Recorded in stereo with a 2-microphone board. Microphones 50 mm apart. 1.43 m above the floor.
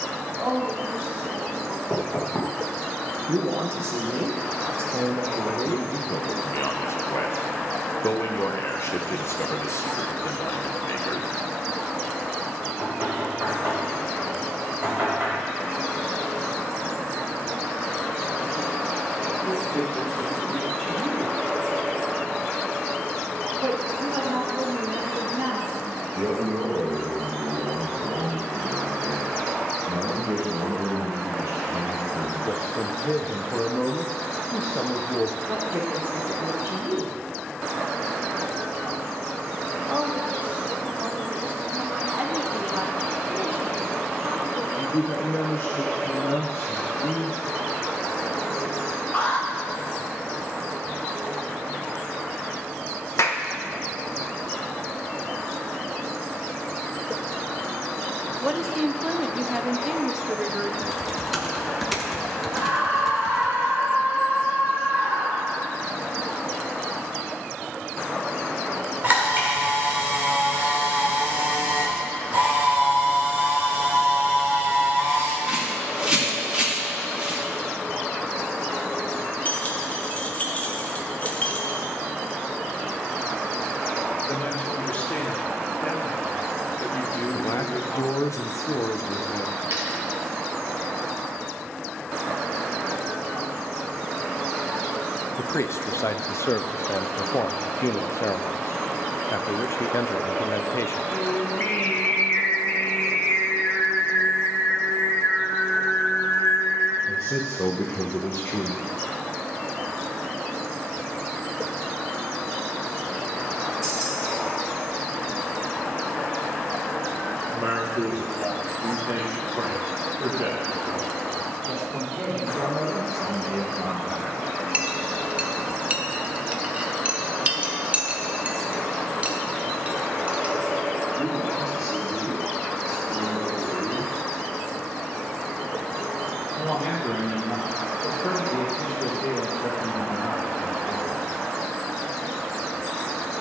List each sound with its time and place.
0.4 s a woman speaking: 35° right (ahead or behind), 3.5 m
1.9 s knocking: 30° left (ahead or behind), 1.8 m
3.3 s a man speaking: 55° right (ahead or behind), 1.3 m
5.6 s a man speaking: 60° left (ahead or behind), 0.9 m
12.6 s knocking: 35° right (ahead or behind), 4.5 m
19.4 s a woman speaking: centre (ahead or behind), 1.9 m
23.6 s a woman speaking: 85° right, 1.4 m
26.1 s a man speaking: 70° right (ahead or behind), 1.8 m
32.4 s a man speaking: 20° left (ahead or behind), 0.9 m
35.5 s a woman speaking: 40° right (ahead or behind), 1.6 m
39.9 s a woman speaking: 35° right (ahead or behind), 1.2 m
44.8 s a man speaking: 50° left (ahead or behind), 1.2 m
49.1 s an alarm: 30° left (ahead or behind), 1.6 m
53.2 s a clap: 70° left (ahead or behind), 0.8 m
58.4 s a woman speaking: 10° right (ahead or behind), 0.7 m
60.8 s typing on a keyboard: centre (ahead or behind), 1.0 m
62.5 s a scream: 35° right (ahead or behind), 4 m
69.0 s a camera shutter: 35° right (ahead or behind), 2.5 m
75.4 s a bird: 20° right (ahead or behind), 2.5 m
79.5 s keys jangling: 30° left (ahead or behind), 0.8 m
84.2 s a man speaking: 30° left (ahead or behind), 1.2 m
87.3 s a man speaking: 85° left, 0.8 m
89.7 s a dropped coin: 50° right (ahead or behind), 2.0 m
95.4 s a man speaking: 65° left (ahead or behind), 0.5 m
101.1 s singing: 55° left (ahead or behind), 1.3 m
107.1 s a man speaking: 50° left (ahead or behind), 0.9 m
113.8 s keys jangling: centre (ahead or behind), 4 m
117.5 s a man speaking: 50° right (ahead or behind), 2 m
121.7 s a man speaking: 10° left (ahead or behind), 3.5 m
123.1 s a man speaking: 10° right (ahead or behind), 1.4 m
124.7 s a clink: 25° right (ahead or behind), 0.7 m
131.2 s a man speaking: 15° right (ahead or behind), 3.5 m
136.6 s a man speaking: 20° left (ahead or behind), 1.8 m